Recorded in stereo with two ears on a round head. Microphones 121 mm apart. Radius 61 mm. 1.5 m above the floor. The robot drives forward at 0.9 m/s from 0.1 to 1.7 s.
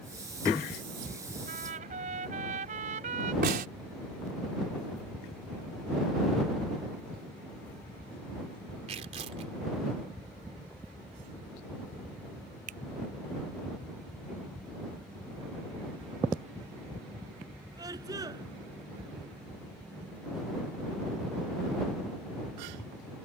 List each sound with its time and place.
1.5 s a trumpet: 65° right (ahead or behind); by 3.3 s 60° right (ahead or behind)
3.4 s a snare drum: 80° right
8.9 s tearing paper: 55° right (ahead or behind)
12.7 s a finger snap: 70° right (ahead or behind)
17.8 s a scream: 30° right (ahead or behind)